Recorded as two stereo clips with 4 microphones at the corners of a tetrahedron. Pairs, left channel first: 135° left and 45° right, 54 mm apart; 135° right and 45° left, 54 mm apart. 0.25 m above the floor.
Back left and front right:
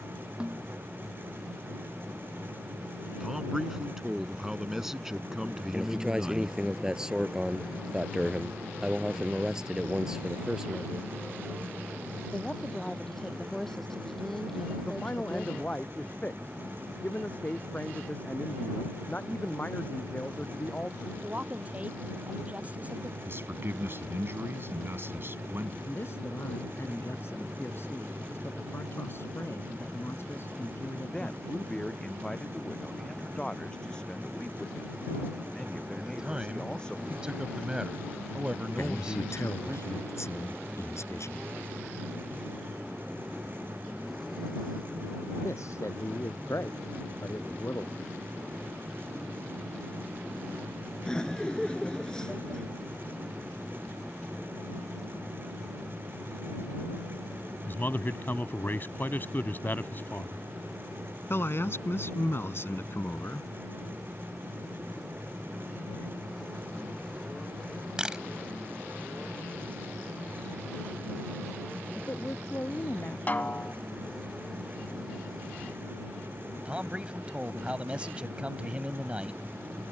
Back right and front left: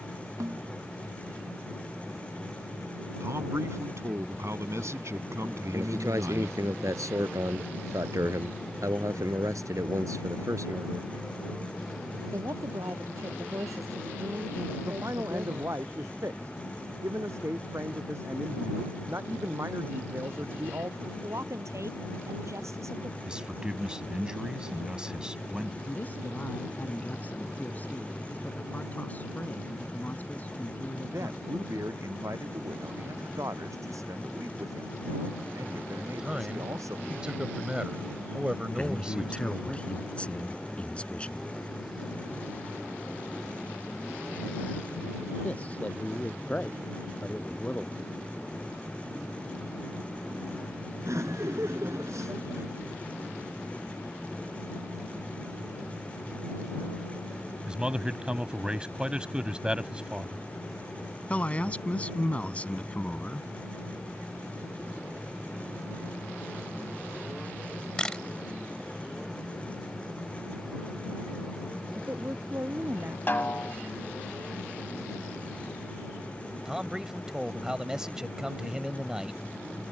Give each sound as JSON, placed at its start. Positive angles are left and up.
{"t": 0.4, "sound": "a snare drum", "azimuth_deg": 30}
{"t": 3.2, "sound": "a man speaking", "azimuth_deg": 40}
{"t": 5.7, "sound": "a man speaking", "azimuth_deg": 35}
{"t": 12.3, "sound": "a woman speaking", "azimuth_deg": 55}
{"t": 14.8, "sound": "a man speaking", "azimuth_deg": 75}
{"t": 21.2, "sound": "a woman speaking", "azimuth_deg": 20}
{"t": 23.2, "sound": "a man speaking", "azimuth_deg": -25}
{"t": 25.9, "sound": "a man speaking", "azimuth_deg": 170}
{"t": 31.1, "sound": "a man speaking", "azimuth_deg": 65}
{"t": 36.0, "sound": "a man speaking", "azimuth_deg": 0}
{"t": 38.8, "sound": "a man speaking", "azimuth_deg": 155}
{"t": 45.4, "sound": "a man speaking", "azimuth_deg": 160}
{"t": 51.0, "sound": "laughter", "azimuth_deg": 60}
{"t": 57.7, "sound": "a man speaking", "azimuth_deg": 110}
{"t": 61.3, "sound": "a man speaking", "azimuth_deg": 165}
{"t": 68.0, "sound": "a camera shutter", "azimuth_deg": -90}
{"t": 72.0, "sound": "a woman speaking", "azimuth_deg": 90}
{"t": 73.3, "sound": "a snare drum", "azimuth_deg": -175}
{"t": 76.7, "sound": "a man speaking", "azimuth_deg": -20}